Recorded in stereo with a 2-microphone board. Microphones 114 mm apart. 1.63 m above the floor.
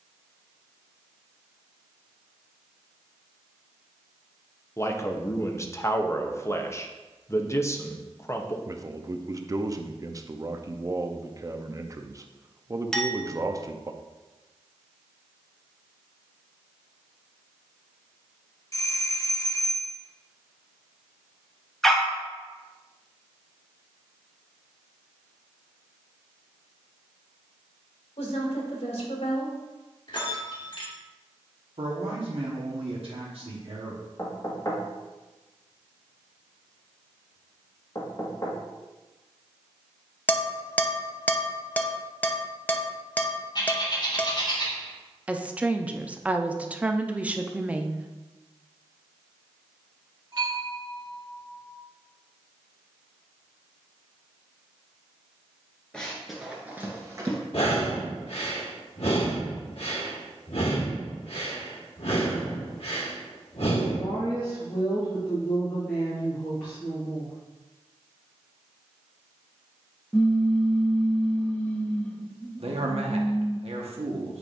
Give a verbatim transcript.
Like a ruined tower of flesh, the Dissen crumpled. Mythold was dozing against the rocky wall of the cavern entrance, while the girl, exhausted by... Was not that the Vesper bell? For a wise man only attacks the error. As strangers, I was determined we should remain. Darius willed with the will of a man who hopes no more. They are mad. They are fools.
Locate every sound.
4.8 s a man speaking: 25° left (ahead or behind), 0.6 m
8.7 s a man speaking: 30° right (ahead or behind), 0.6 m
12.9 s a clink: 5° left (ahead or behind), 0.9 m
18.7 s a doorbell: 30° left (ahead or behind), 0.7 m
21.8 s a dog barking: 5° left (ahead or behind), 1.1 m
28.2 s a woman speaking: 80° left, 2.5 m
30.1 s a bell: 50° left (ahead or behind), 1.3 m
31.8 s a man speaking: 65° right (ahead or behind), 1.2 m
34.2 s knocking: 35° left (ahead or behind), 1.3 m
40.3 s dishes clattering: 15° left (ahead or behind), 0.6 m
43.5 s a bird: 45° left (ahead or behind), 1.8 m
45.3 s a woman speaking: 15° right (ahead or behind), 0.5 m
50.3 s a bell: 45° right (ahead or behind), 2.5 m
55.9 s running footsteps: 10° left (ahead or behind), 1.7 m; by 57.4 s 35° right (ahead or behind), 2 m
57.5 s breathing: 70° left (ahead or behind), 1.5 m
64.0 s a woman speaking: 20° left (ahead or behind), 3 m
70.1 s a pop: 10° left (ahead or behind), 0.5 m
72.6 s a man speaking: 70° right (ahead or behind), 1.1 m